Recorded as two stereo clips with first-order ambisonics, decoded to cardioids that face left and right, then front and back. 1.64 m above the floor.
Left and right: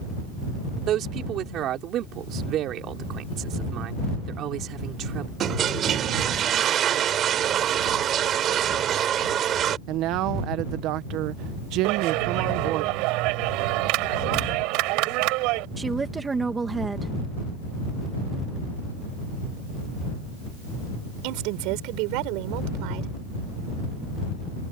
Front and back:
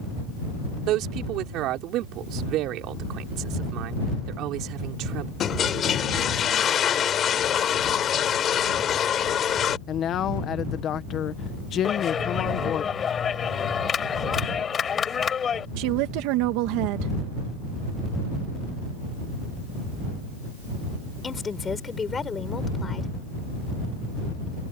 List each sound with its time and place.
0.9 s a man speaking: 140° right
5.4 s a toilet flushing: 45° right
9.9 s a man speaking: 55° right
11.8 s a clap: 65° right
15.8 s a woman speaking: 165° right
21.2 s a woman speaking: 75° right